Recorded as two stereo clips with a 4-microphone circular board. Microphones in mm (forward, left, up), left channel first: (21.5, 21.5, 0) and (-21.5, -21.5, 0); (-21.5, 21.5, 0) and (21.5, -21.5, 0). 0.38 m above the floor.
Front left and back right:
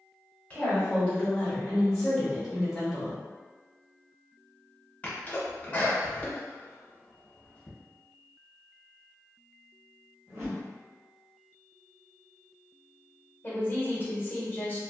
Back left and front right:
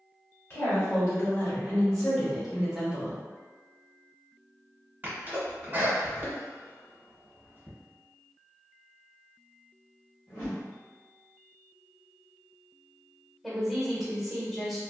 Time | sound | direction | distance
0.5 | a woman speaking | 110° left | 1.3 m
5.0 | a sneeze | 5° right | 1.0 m
10.3 | a whoosh | 175° right | 1.7 m
13.4 | a woman speaking | 45° left | 1.1 m